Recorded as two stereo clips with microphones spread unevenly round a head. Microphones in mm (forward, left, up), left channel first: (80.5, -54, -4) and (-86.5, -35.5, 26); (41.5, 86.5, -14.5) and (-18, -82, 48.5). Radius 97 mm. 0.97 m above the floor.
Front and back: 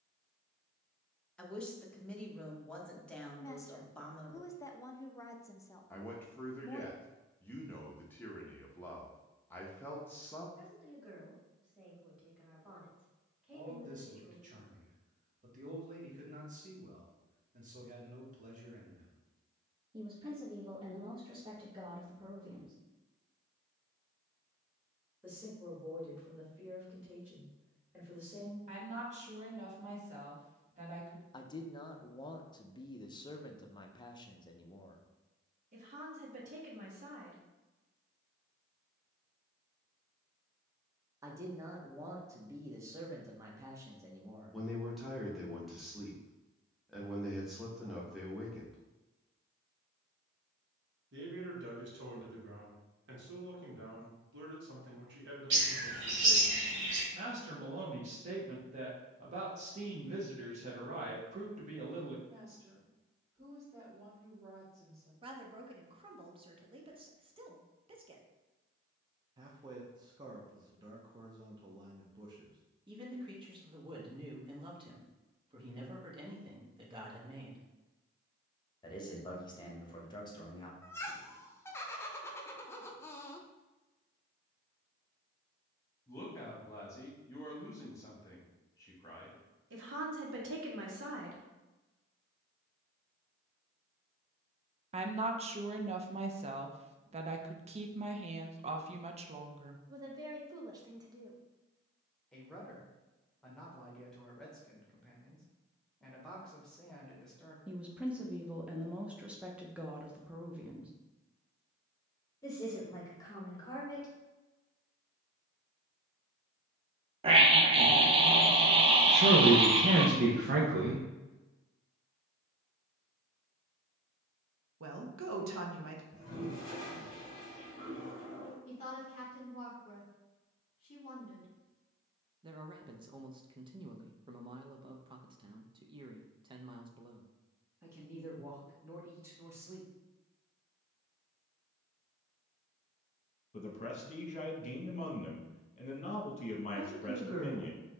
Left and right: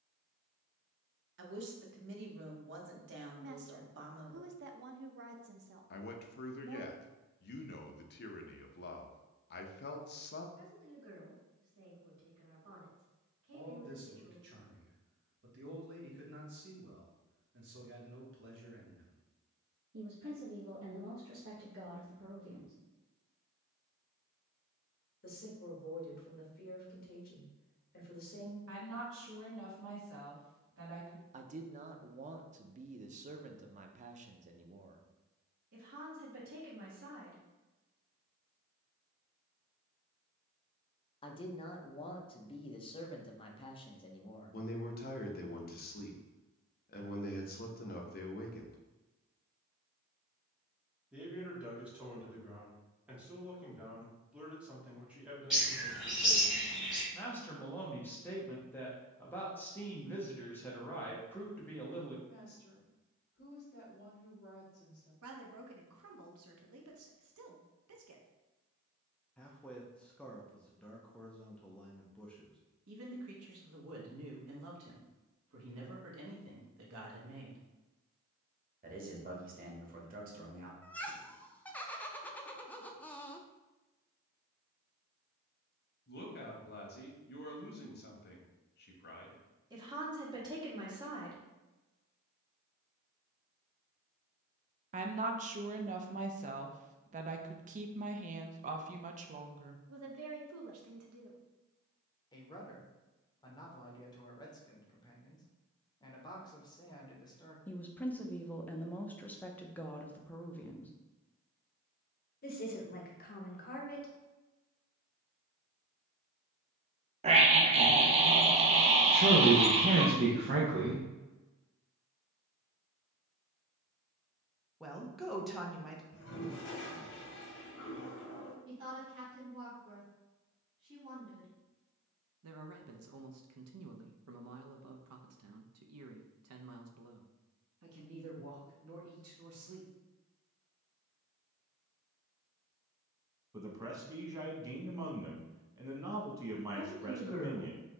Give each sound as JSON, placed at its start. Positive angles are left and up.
{"t": 1.4, "sound": "a woman speaking", "azimuth_deg": -85, "distance_m": 1.0}
{"t": 3.4, "sound": "a woman speaking", "azimuth_deg": -75, "distance_m": 0.7}
{"t": 5.9, "sound": "a man speaking", "azimuth_deg": 70, "distance_m": 0.6}
{"t": 10.6, "sound": "a woman speaking", "azimuth_deg": -100, "distance_m": 2.0}
{"t": 13.5, "sound": "a man speaking", "azimuth_deg": -140, "distance_m": 1.5}
{"t": 19.9, "sound": "a woman speaking", "azimuth_deg": -125, "distance_m": 1.4}
{"t": 25.2, "sound": "a woman speaking", "azimuth_deg": 90, "distance_m": 1.5}
{"t": 28.7, "sound": "a woman speaking", "azimuth_deg": -135, "distance_m": 2.0}
{"t": 31.3, "sound": "a man speaking", "azimuth_deg": -50, "distance_m": 0.6}
{"t": 35.7, "sound": "a woman speaking", "azimuth_deg": -140, "distance_m": 1.4}
{"t": 41.2, "sound": "a man speaking", "azimuth_deg": 95, "distance_m": 0.7}
{"t": 44.5, "sound": "a man speaking", "azimuth_deg": 80, "distance_m": 0.8}
{"t": 51.1, "sound": "a man speaking", "azimuth_deg": 155, "distance_m": 1.5}
{"t": 55.5, "sound": "a bird", "azimuth_deg": 165, "distance_m": 1.7}
{"t": 57.1, "sound": "a man speaking", "azimuth_deg": 125, "distance_m": 1.2}
{"t": 62.2, "sound": "a woman speaking", "azimuth_deg": 95, "distance_m": 2.0}
{"t": 65.2, "sound": "a woman speaking", "azimuth_deg": -125, "distance_m": 1.0}
{"t": 69.4, "sound": "a man speaking", "azimuth_deg": 110, "distance_m": 0.6}
{"t": 72.9, "sound": "a man speaking", "azimuth_deg": -120, "distance_m": 1.4}
{"t": 78.8, "sound": "a man speaking", "azimuth_deg": -60, "distance_m": 1.2}
{"t": 80.8, "sound": "laughter", "azimuth_deg": 35, "distance_m": 0.5}
{"t": 86.1, "sound": "a woman speaking", "azimuth_deg": 65, "distance_m": 1.2}
{"t": 89.7, "sound": "a woman speaking", "azimuth_deg": 180, "distance_m": 1.2}
{"t": 94.9, "sound": "a woman speaking", "azimuth_deg": -155, "distance_m": 0.6}
{"t": 99.9, "sound": "a woman speaking", "azimuth_deg": -115, "distance_m": 0.7}
{"t": 102.3, "sound": "a man speaking", "azimuth_deg": 65, "distance_m": 1.1}
{"t": 107.7, "sound": "a woman speaking", "azimuth_deg": 80, "distance_m": 0.6}
{"t": 112.4, "sound": "a woman speaking", "azimuth_deg": 60, "distance_m": 0.9}
{"t": 117.2, "sound": "a scream", "azimuth_deg": -165, "distance_m": 0.8}
{"t": 119.1, "sound": "a man speaking", "azimuth_deg": -155, "distance_m": 0.7}
{"t": 124.8, "sound": "a woman speaking", "azimuth_deg": 155, "distance_m": 0.9}
{"t": 126.1, "sound": "a toilet flushing", "azimuth_deg": 65, "distance_m": 1.3}
{"t": 128.7, "sound": "a woman speaking", "azimuth_deg": -60, "distance_m": 1.5}
{"t": 132.4, "sound": "a man speaking", "azimuth_deg": -120, "distance_m": 0.5}
{"t": 137.8, "sound": "a man speaking", "azimuth_deg": -110, "distance_m": 1.6}
{"t": 143.5, "sound": "a man speaking", "azimuth_deg": -30, "distance_m": 1.1}
{"t": 146.7, "sound": "a woman speaking", "azimuth_deg": 160, "distance_m": 1.6}